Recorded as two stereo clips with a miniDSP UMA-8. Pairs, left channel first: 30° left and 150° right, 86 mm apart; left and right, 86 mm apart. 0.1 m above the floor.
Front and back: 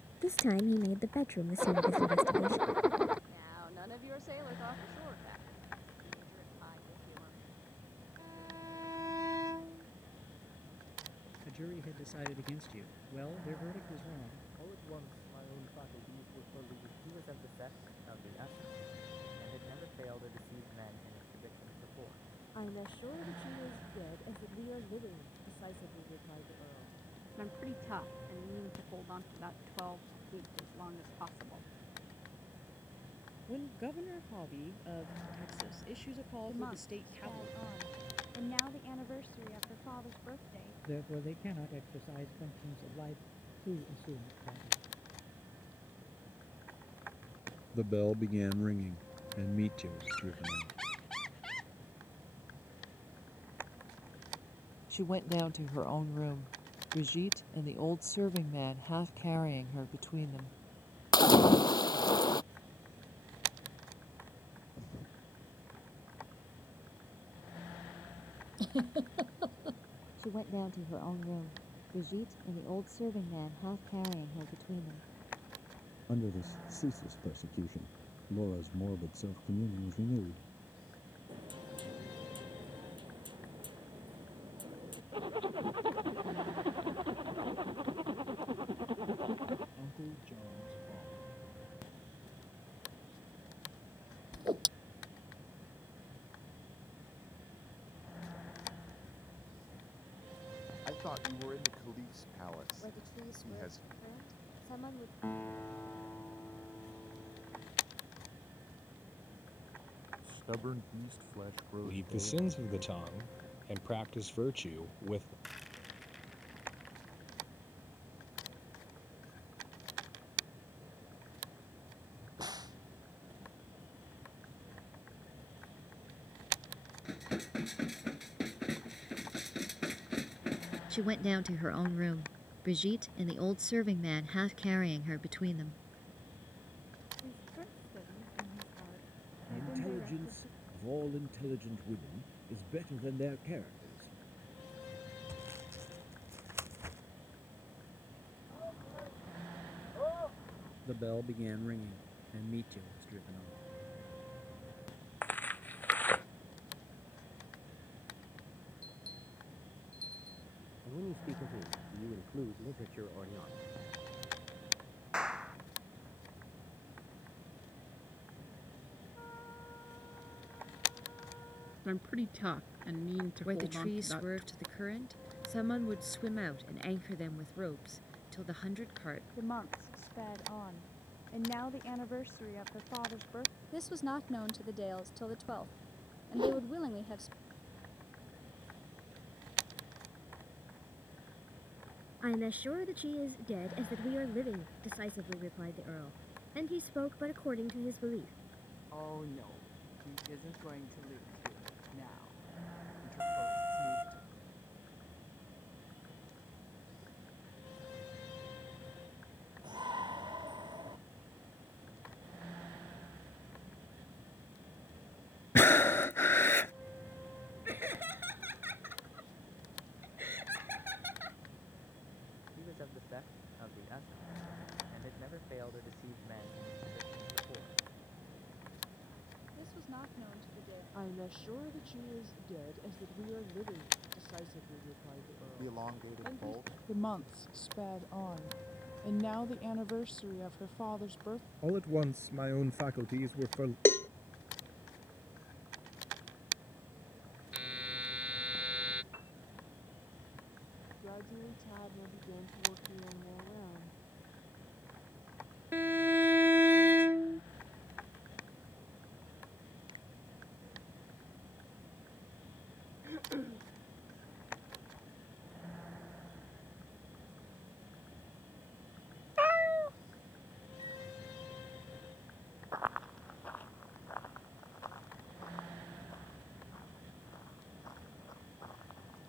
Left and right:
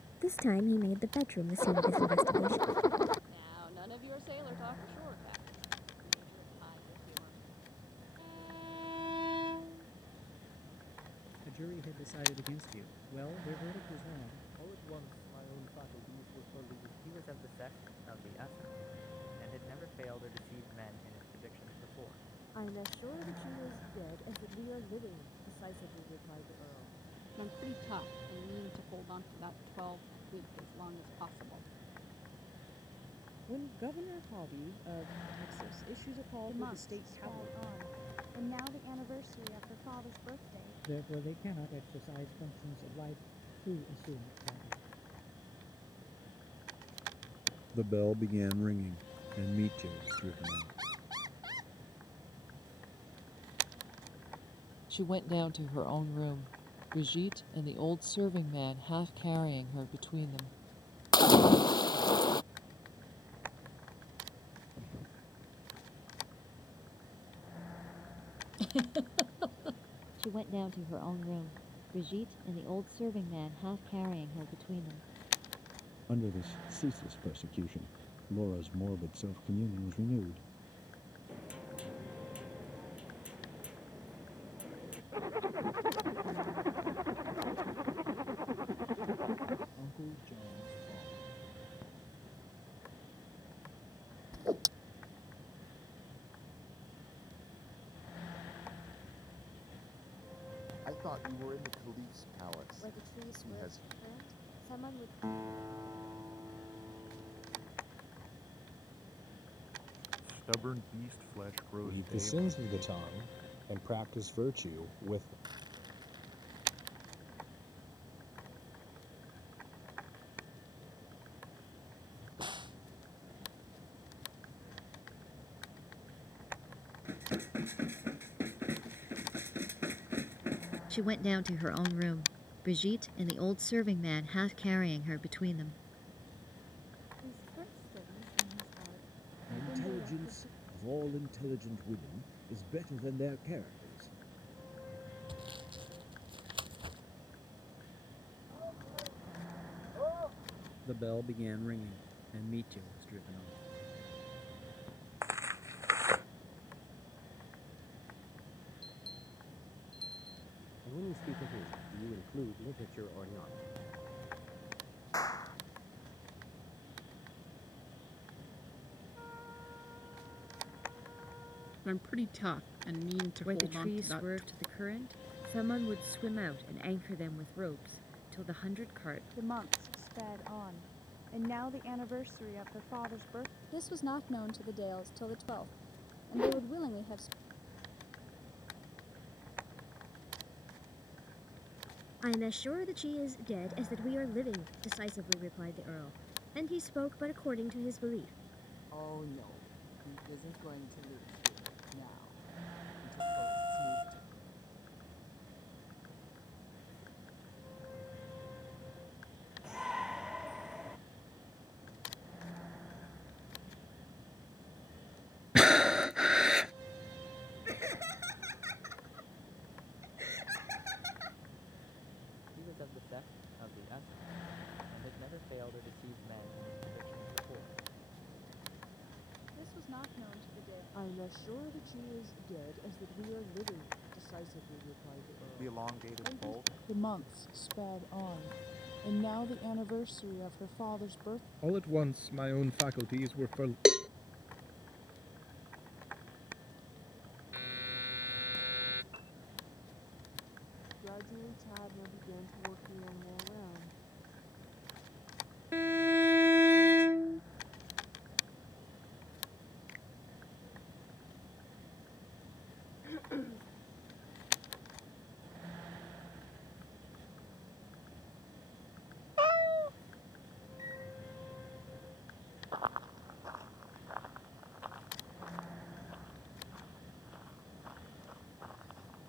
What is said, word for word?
This time he made the bedroom the scene of his investigation. Now, none of your sailor talk ashore, Captain. The jury had decided against you. Well, their verdict was wrong. All at once, my own faculties were told that he was of the sex of the essence, and had never failed or deceived men in his predictions before. I am as sure that she is dead as that we are living, decisively replied the Earl. I'm pretty tough and mean to hold on to that twelve weeks as long as possible. When Governor Hobby of Texas issues a call for the state capital, and now the anniversary of her father's birthday, therefore they cannot exercise functions of life to assume power. The bell began ringing, and Mitya was driven out. She went down to her own room, Brigitte and the old serving man half carrying her between them. She went down to her own room, Brigitte and the old serving man half carrying her between them. Under this ceaseless persecution, Laura's morbid self-communion was renewed. Uncle John's fault. I thought you were in the Khaleef's palace. Where the keys were different. Someone would... Stubborn beast flesh grows. Leave the sins of the tongue and practice virtue with She went down to her own room, Brigitte and the old serving man half carrying her between them. The intelligence of all intelligent women is better than their characters. The bell began ringing, and Mitya was driven off. When you speak of him, do you include literature or not? I'm pretty tough and mean to Where hold on to that. Where the trees swerved to the current, someone would swim out and anchor them with ropes till the hundred cart. The months sped on, and now the anniversary of her father's birth. This was not known to the Dales till the twelfth, and they would willingly have... I am as sure that she is dead as that we are living, decisively replied the Earl, and he spoke but according to his belief. Oh no, he isn't going to live here now, interposed Snoop. Of the sex of the essence, and had never failed or deceived men in his predictions before. This was not known to the dead. I am as sure that she is dead as that we are living, decisively replied the Earl. The elongated bolt. The months sped on, and now the anniversary of her father's birth. All at once, my own faculties were full. Gradually, Tadma began to work the young man around.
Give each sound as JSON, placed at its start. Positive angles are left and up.
{"t": 0.2, "sound": "a woman speaking", "azimuth_deg": 60}
{"t": 1.6, "sound": "a zipper", "azimuth_deg": 135}
{"t": 3.3, "sound": "a woman speaking", "azimuth_deg": -100}
{"t": 8.2, "sound": "a violin", "azimuth_deg": -100}
{"t": 11.4, "sound": "a man speaking", "azimuth_deg": 105}
{"t": 14.6, "sound": "a man speaking", "azimuth_deg": 70}
{"t": 17.0, "sound": "a man speaking", "azimuth_deg": 170}
{"t": 22.5, "sound": "a woman speaking", "azimuth_deg": 55}
{"t": 27.4, "sound": "a woman speaking", "azimuth_deg": -85}
{"t": 33.5, "sound": "a woman speaking", "azimuth_deg": -65}
{"t": 36.5, "sound": "a woman speaking", "azimuth_deg": -40}
{"t": 40.9, "sound": "a man speaking", "azimuth_deg": 95}
{"t": 47.7, "sound": "a man speaking", "azimuth_deg": -75}
{"t": 50.0, "sound": "a squeak", "azimuth_deg": -50}
{"t": 54.9, "sound": "a woman speaking", "azimuth_deg": 85}
{"t": 61.1, "sound": "a splash", "azimuth_deg": 60}
{"t": 64.7, "sound": "a thud", "azimuth_deg": -15}
{"t": 68.6, "sound": "a giggle", "azimuth_deg": -170}
{"t": 70.2, "sound": "a woman speaking", "azimuth_deg": -20}
{"t": 76.1, "sound": "a man speaking", "azimuth_deg": -10}
{"t": 81.3, "sound": "knocking", "azimuth_deg": -165}
{"t": 85.1, "sound": "a zipper", "azimuth_deg": -140}
{"t": 89.8, "sound": "a man speaking", "azimuth_deg": 140}
{"t": 94.3, "sound": "a whoosh", "azimuth_deg": -135}
{"t": 100.8, "sound": "a man speaking", "azimuth_deg": -55}
{"t": 102.8, "sound": "a woman speaking", "azimuth_deg": 60}
{"t": 105.2, "sound": "a guitar", "azimuth_deg": -35}
{"t": 110.2, "sound": "a man speaking", "azimuth_deg": -160}
{"t": 111.8, "sound": "a man speaking", "azimuth_deg": -60}
{"t": 115.4, "sound": "a rattle", "azimuth_deg": -60}
{"t": 122.4, "sound": "a crack", "azimuth_deg": -110}
{"t": 127.0, "sound": "dishes clattering", "azimuth_deg": -65}
{"t": 130.9, "sound": "a woman speaking", "azimuth_deg": 150}
{"t": 137.2, "sound": "a woman speaking", "azimuth_deg": -45}
{"t": 139.5, "sound": "a man speaking", "azimuth_deg": -100}
{"t": 145.3, "sound": "sawing", "azimuth_deg": -90}
{"t": 148.5, "sound": "a shout", "azimuth_deg": -45}
{"t": 150.8, "sound": "a man speaking", "azimuth_deg": -130}
{"t": 155.2, "sound": "tearing paper", "azimuth_deg": -40}
{"t": 158.8, "sound": "a bell", "azimuth_deg": 170}
{"t": 160.9, "sound": "a man speaking", "azimuth_deg": 145}
{"t": 165.1, "sound": "a clap", "azimuth_deg": 130}
{"t": 169.2, "sound": "a trumpet", "azimuth_deg": -25}
{"t": 171.8, "sound": "a woman speaking", "azimuth_deg": 180}
{"t": 173.4, "sound": "a woman speaking", "azimuth_deg": -50}
{"t": 179.4, "sound": "a woman speaking", "azimuth_deg": -30}
{"t": 183.7, "sound": "a woman speaking", "azimuth_deg": 115}
{"t": 186.3, "sound": "a whoosh", "azimuth_deg": -165}
{"t": 192.2, "sound": "a woman speaking", "azimuth_deg": -155}
{"t": 198.9, "sound": "a woman speaking", "azimuth_deg": 105}
{"t": 203.2, "sound": "an alarm", "azimuth_deg": -85}
{"t": 209.6, "sound": "a shout", "azimuth_deg": -175}
{"t": 215.6, "sound": "breathing", "azimuth_deg": -15}
{"t": 217.7, "sound": "laughter", "azimuth_deg": -110}
{"t": 222.6, "sound": "a man speaking", "azimuth_deg": -100}
{"t": 227.4, "sound": "a pop", "azimuth_deg": -170}
{"t": 229.6, "sound": "a woman speaking", "azimuth_deg": -125}
{"t": 230.9, "sound": "a woman speaking", "azimuth_deg": 135}
{"t": 235.6, "sound": "a man speaking", "azimuth_deg": -155}
{"t": 236.9, "sound": "a woman speaking", "azimuth_deg": 110}
{"t": 241.6, "sound": "a man speaking", "azimuth_deg": -155}
{"t": 243.8, "sound": "a cowbell", "azimuth_deg": -10}
{"t": 247.5, "sound": "a buzzer", "azimuth_deg": -90}
{"t": 249.1, "sound": "a piano", "azimuth_deg": -95}
{"t": 251.0, "sound": "a woman speaking", "azimuth_deg": 55}
{"t": 255.7, "sound": "a violin", "azimuth_deg": -115}
{"t": 259.9, "sound": "a finger snap", "azimuth_deg": -165}
{"t": 263.0, "sound": "throat clearing", "azimuth_deg": 150}
{"t": 269.4, "sound": "a cat meowing", "azimuth_deg": -80}
{"t": 270.8, "sound": "a microwave", "azimuth_deg": -135}
{"t": 272.7, "sound": "running footsteps", "azimuth_deg": -100}